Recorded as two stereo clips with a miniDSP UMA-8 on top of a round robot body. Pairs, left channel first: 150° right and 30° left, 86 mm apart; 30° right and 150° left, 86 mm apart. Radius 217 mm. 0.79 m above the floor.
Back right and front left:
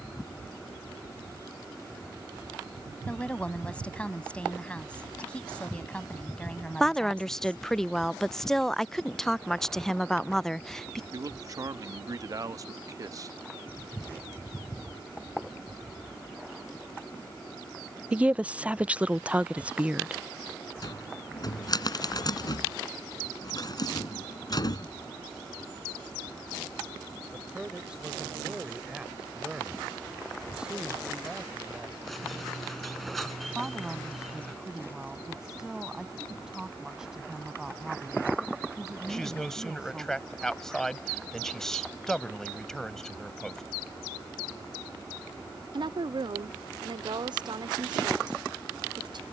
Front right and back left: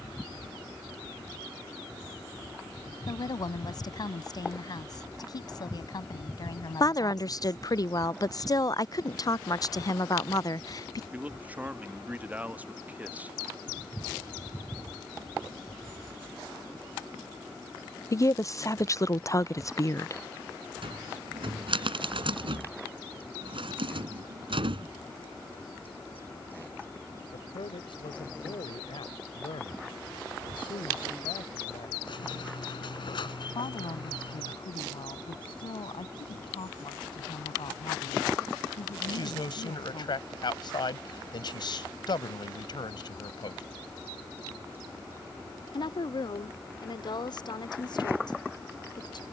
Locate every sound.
3.1 s a woman speaking: 70° right
6.8 s a woman speaking: 65° right
11.1 s a man speaking: 80° left
18.1 s a woman speaking: 35° right
20.8 s a cupboard door: 170° left
27.3 s a man speaking: 50° right
32.0 s a squeak: 60° right
33.5 s a woman speaking: 50° right
39.1 s a man speaking: 65° right
45.7 s a woman speaking: straight ahead